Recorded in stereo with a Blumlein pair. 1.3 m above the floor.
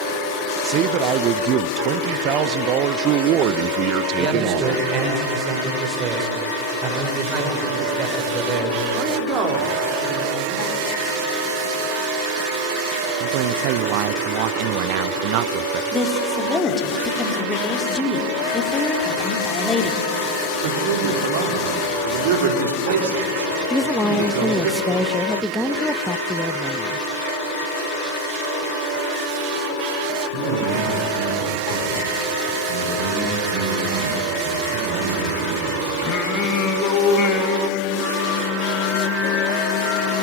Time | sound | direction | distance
0.6 | a man speaking | 35° right | 0.8 m
4.2 | a man speaking | 25° right | 5 m
8.9 | a man speaking | 30° right | 4 m
13.2 | a man speaking | 45° right | 0.8 m
15.9 | a woman speaking | 10° left | 3 m
20.6 | a man speaking | 55° right | 3.5 m
23.7 | a woman speaking | 5° left | 0.8 m
30.3 | a man speaking | 50° right | 7.5 m
36.0 | singing | 30° left | 2 m